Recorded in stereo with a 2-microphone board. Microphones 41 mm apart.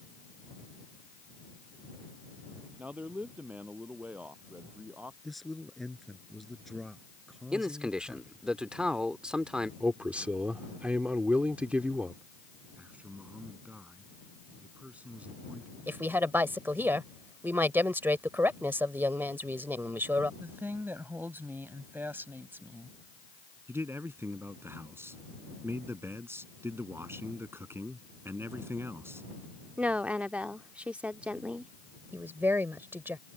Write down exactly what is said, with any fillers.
Now there lived a man a little way off who had three oxen. This little infant was the drop. In this condition, the Tutao sometimes... Oh, Priscilla, I am unwilling to give you up. After Muhammad died, a person was appointed. If we had a bicycle here, we might demonstrate the correctness of the young man's reasoning when we shore up. The thing that holds me and fascinates me. He did everything about the house. Made the beds, did the washing, the cooking, and everything else. No, Annabelle, she said gently. He was very much dejected.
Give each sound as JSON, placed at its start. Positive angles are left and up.
{"t": 2.8, "sound": "a man speaking", "side_deg": -35}
{"t": 5.2, "sound": "a man speaking", "side_deg": 5}
{"t": 7.5, "sound": "a man speaking", "side_deg": -20}
{"t": 9.8, "sound": "a man speaking", "side_deg": -35}
{"t": 12.8, "sound": "a man speaking", "side_deg": -35}
{"t": 15.9, "sound": "a woman speaking", "side_deg": -60}
{"t": 20.4, "sound": "a woman speaking", "side_deg": -55}
{"t": 23.7, "sound": "a man speaking", "side_deg": -80}
{"t": 29.8, "sound": "a woman speaking", "side_deg": -30}
{"t": 32.1, "sound": "a woman speaking", "side_deg": -60}